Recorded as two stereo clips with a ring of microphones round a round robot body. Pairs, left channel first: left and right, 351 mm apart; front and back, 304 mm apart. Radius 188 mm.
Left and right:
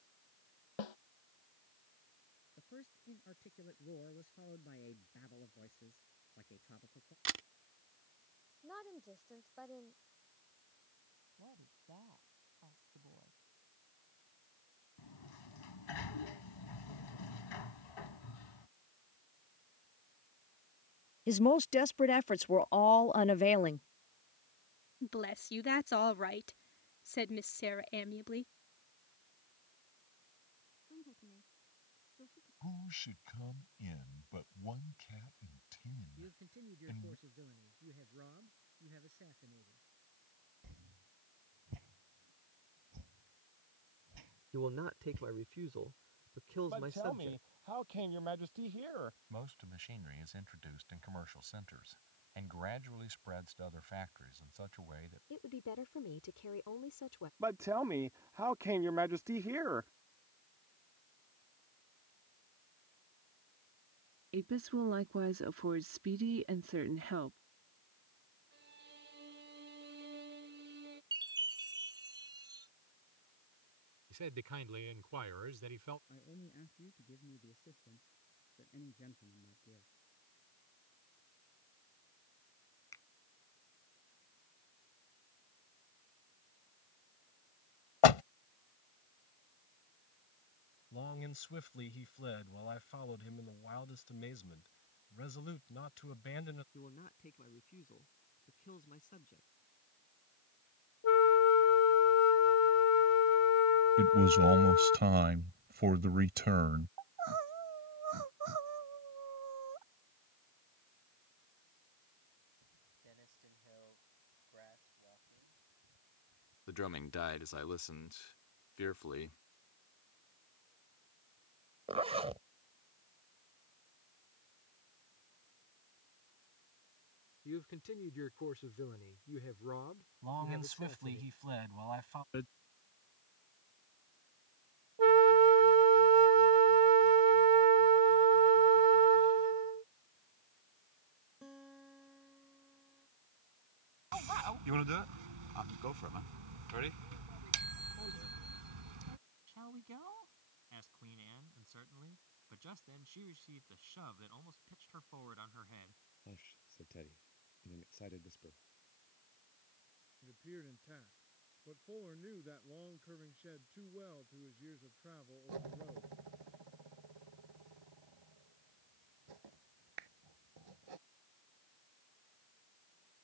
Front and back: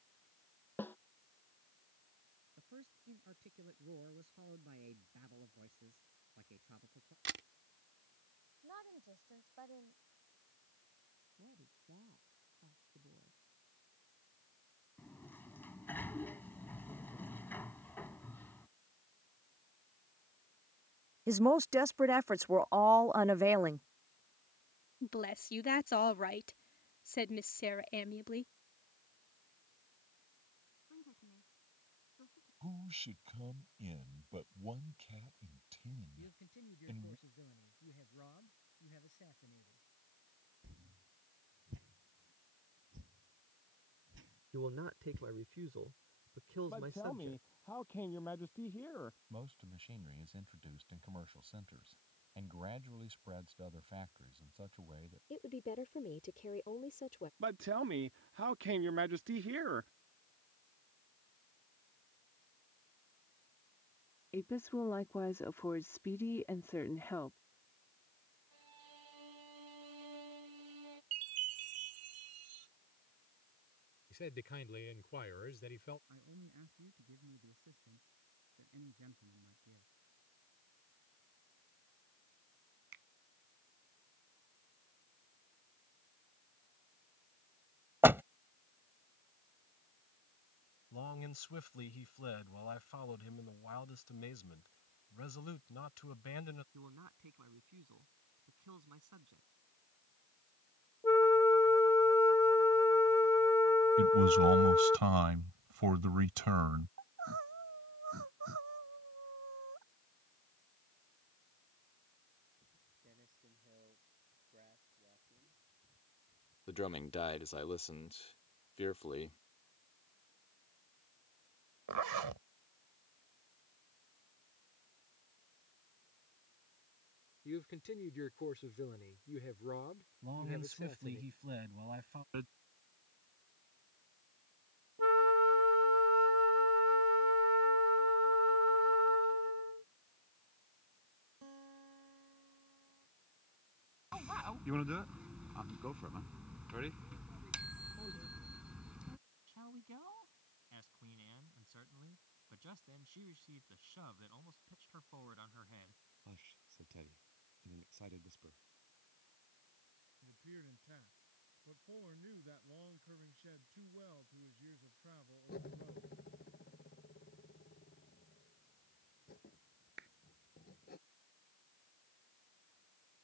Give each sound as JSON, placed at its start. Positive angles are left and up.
{"t": 0.8, "sound": "a snare drum", "azimuth_deg": 85}
{"t": 2.6, "sound": "a man speaking", "azimuth_deg": 145}
{"t": 7.2, "sound": "a camera shutter", "azimuth_deg": -135}
{"t": 8.6, "sound": "a woman speaking", "azimuth_deg": 180}
{"t": 11.4, "sound": "a woman speaking", "azimuth_deg": -120}
{"t": 15.0, "sound": "a sliding door", "azimuth_deg": 85}
{"t": 21.3, "sound": "a woman speaking", "azimuth_deg": 115}
{"t": 25.0, "sound": "a woman speaking", "azimuth_deg": 45}
{"t": 30.9, "sound": "a woman speaking", "azimuth_deg": 15}
{"t": 32.6, "sound": "a man speaking", "azimuth_deg": 110}
{"t": 36.2, "sound": "a man speaking", "azimuth_deg": -35}
{"t": 40.6, "sound": "a whoosh", "azimuth_deg": -120}
{"t": 44.5, "sound": "a man speaking", "azimuth_deg": -135}
{"t": 46.7, "sound": "a man speaking", "azimuth_deg": -85}
{"t": 49.3, "sound": "a man speaking", "azimuth_deg": -105}
{"t": 55.3, "sound": "a woman speaking", "azimuth_deg": 60}
{"t": 57.4, "sound": "a man speaking", "azimuth_deg": -170}
{"t": 64.3, "sound": "a woman speaking", "azimuth_deg": -80}
{"t": 68.5, "sound": "a violin", "azimuth_deg": -150}
{"t": 71.1, "sound": "a chime", "azimuth_deg": -170}
{"t": 74.1, "sound": "a man speaking", "azimuth_deg": -60}
{"t": 76.1, "sound": "a man speaking", "azimuth_deg": 160}
{"t": 82.9, "sound": "a finger snap", "azimuth_deg": 170}
{"t": 88.0, "sound": "a door slam", "azimuth_deg": 95}
{"t": 90.9, "sound": "a man speaking", "azimuth_deg": 35}
{"t": 96.7, "sound": "a man speaking", "azimuth_deg": 160}
{"t": 101.0, "sound": "a flute", "azimuth_deg": 80}
{"t": 104.0, "sound": "a man speaking", "azimuth_deg": -155}
{"t": 107.0, "sound": "crying", "azimuth_deg": -125}
{"t": 112.6, "sound": "footsteps", "azimuth_deg": -110}
{"t": 116.7, "sound": "a man speaking", "azimuth_deg": 65}
{"t": 121.9, "sound": "a zipper", "azimuth_deg": -165}
{"t": 127.5, "sound": "a man speaking", "azimuth_deg": 45}
{"t": 130.2, "sound": "a man speaking", "azimuth_deg": -115}
{"t": 132.3, "sound": "hammering", "azimuth_deg": 150}
{"t": 135.0, "sound": "a flute", "azimuth_deg": -125}
{"t": 141.4, "sound": "a guitar", "azimuth_deg": 180}
{"t": 144.1, "sound": "a bicycle bell", "azimuth_deg": -95}
{"t": 149.5, "sound": "a man speaking", "azimuth_deg": -135}
{"t": 156.2, "sound": "a man speaking", "azimuth_deg": 155}
{"t": 160.2, "sound": "a man speaking", "azimuth_deg": -175}
{"t": 165.5, "sound": "cutlery clinking", "azimuth_deg": -65}
{"t": 170.0, "sound": "a clap", "azimuth_deg": -120}